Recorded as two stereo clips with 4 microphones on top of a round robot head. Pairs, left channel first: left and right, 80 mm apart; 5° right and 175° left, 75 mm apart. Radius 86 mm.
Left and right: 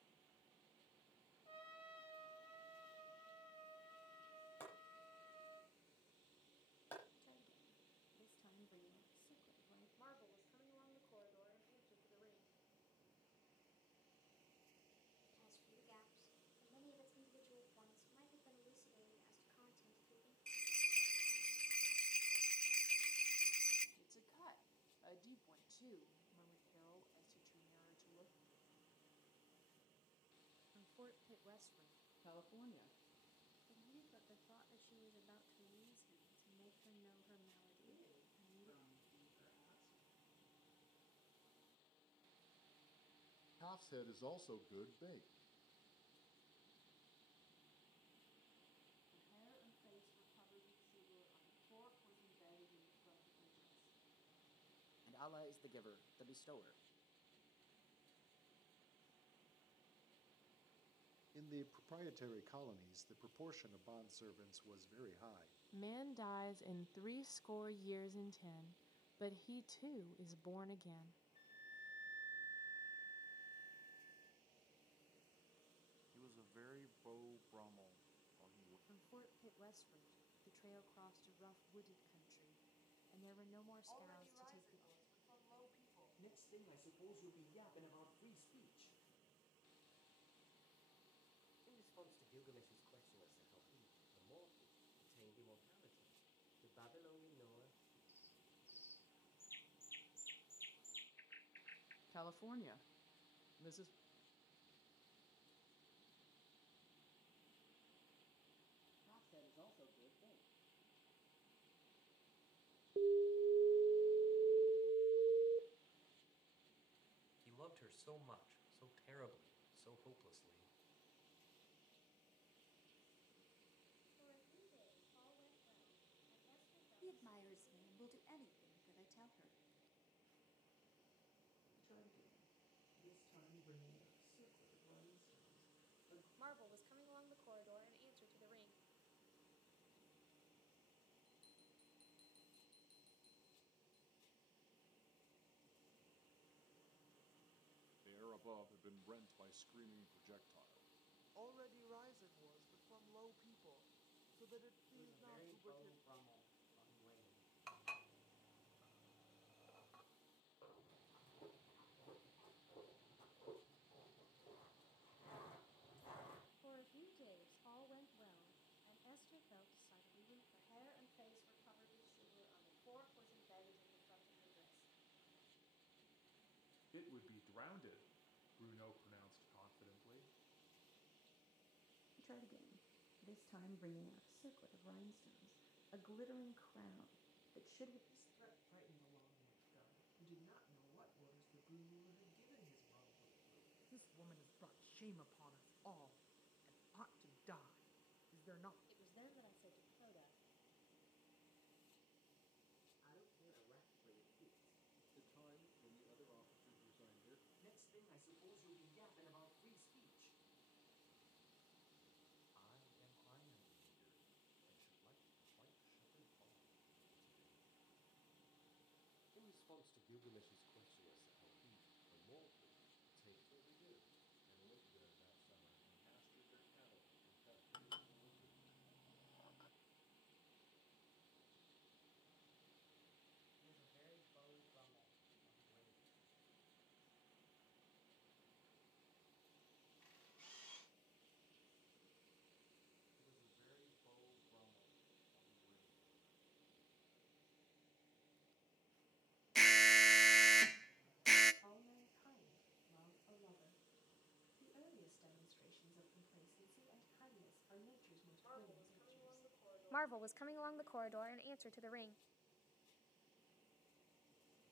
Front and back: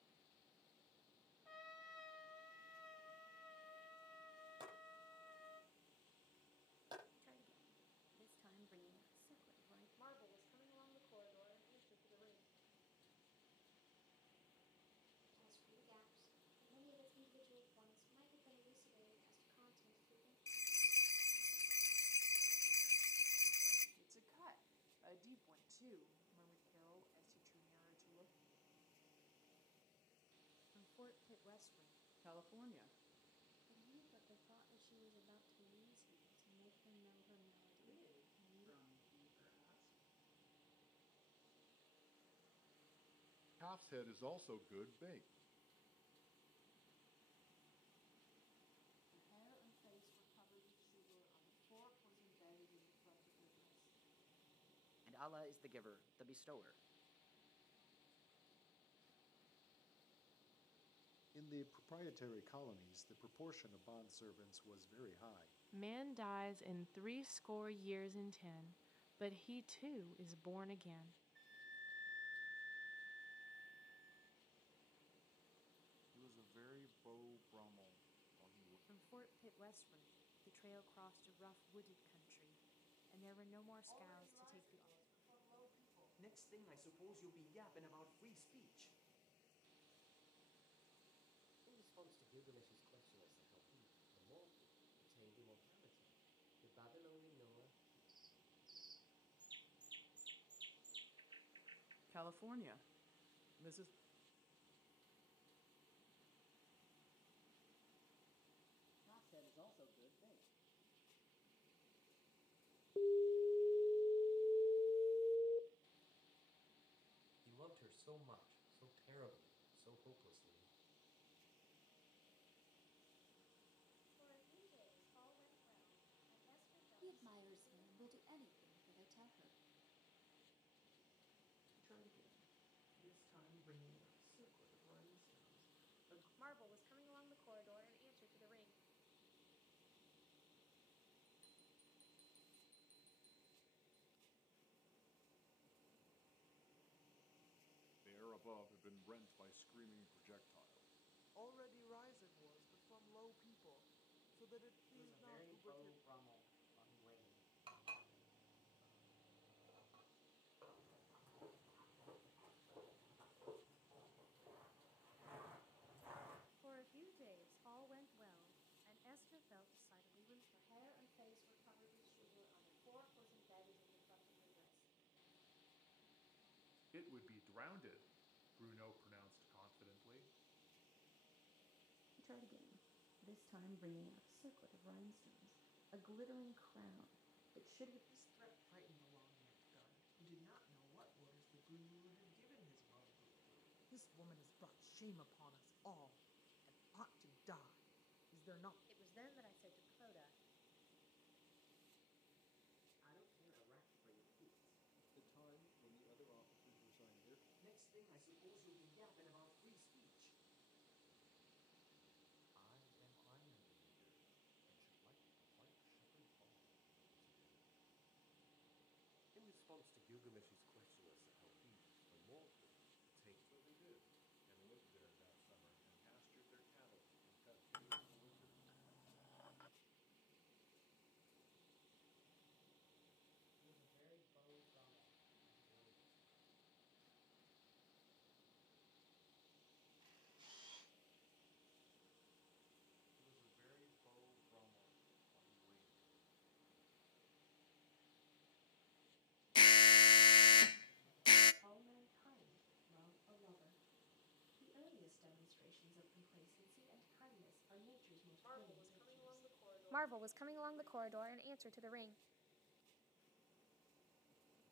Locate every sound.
1.4 s a trumpet: 85° left, 7 m
4.6 s chopping: 155° left, 10 m
7.2 s a woman speaking: 110° left, 2.5 m
10.0 s a woman speaking: 25° left, 2 m
15.3 s a woman speaking: 145° left, 5 m
20.5 s a bell: 15° left, 0.9 m
24.0 s a woman speaking: 130° left, 2 m
30.7 s a woman speaking: 40° right, 1.2 m
32.2 s a woman speaking: 100° left, 1.7 m
33.7 s a woman speaking: 155° left, 2.5 m
37.8 s a woman speaking: 125° left, 9.5 m
43.6 s a man speaking: 105° left, 1.3 m
49.1 s a woman speaking: 25° left, 3 m
55.1 s a man speaking: 105° left, 0.9 m
61.3 s a man speaking: 45° right, 0.9 m
65.7 s a woman speaking: 100° left, 0.6 m
71.3 s a flute: 85° left, 6 m
76.1 s a man speaking: 150° right, 1.2 m
78.9 s a woman speaking: 50° left, 1.6 m
83.9 s a woman speaking: 170° left, 6.5 m
86.2 s a man speaking: 80° left, 3 m
91.7 s a man speaking: 150° left, 3 m
98.1 s a bird: 155° left, 0.9 m
102.1 s a woman speaking: 125° left, 1.2 m
109.1 s a man speaking: 40° left, 2 m
113.0 s an alarm: 75° right, 1.1 m
117.5 s a man speaking: 175° left, 3.5 m
124.2 s a woman speaking: 40° left, 4.5 m
127.0 s a woman speaking: 145° left, 2.5 m
131.8 s a woman speaking: 105° left, 3.5 m
136.4 s a woman speaking: 105° right, 1.7 m
141.2 s a bell: 110° left, 4 m
148.1 s a man speaking: 65° right, 1.0 m
151.3 s a woman speaking: 55° right, 1.1 m
154.9 s a man speaking: 50° left, 4 m
157.7 s dishes clattering: 175° left, 3 m
160.6 s breathing: 110° left, 8 m
166.6 s a woman speaking: 115° left, 1.7 m
170.5 s a woman speaking: 145° left, 6 m
176.9 s a man speaking: 115° left, 2 m
182.2 s a woman speaking: 135° left, 2 m
188.1 s a woman speaking: 100° left, 7 m
193.9 s a woman speaking: 20° left, 1.1 m
198.9 s a woman speaking: 70° left, 1.9 m
203.0 s a man speaking: 115° left, 9.5 m
205.2 s a man speaking: 10° left, 1.7 m
207.6 s a man speaking: 155° left, 9.5 m
212.6 s a man speaking: 135° left, 3.5 m
219.3 s a man speaking: 120° left, 2.5 m
223.4 s a man speaking: 55° left, 4 m
227.7 s dishes clattering: 55° left, 0.6 m
233.6 s a man speaking: 175° left, 6 m
240.0 s a camera shutter: 160° left, 7.5 m
243.2 s a man speaking: 100° left, 6 m
249.6 s an alarm: straight ahead, 0.6 m
251.6 s a woman speaking: 135° left, 7.5 m
258.4 s a woman speaking: 45° left, 5 m
259.9 s a woman speaking: 140° left, 0.5 m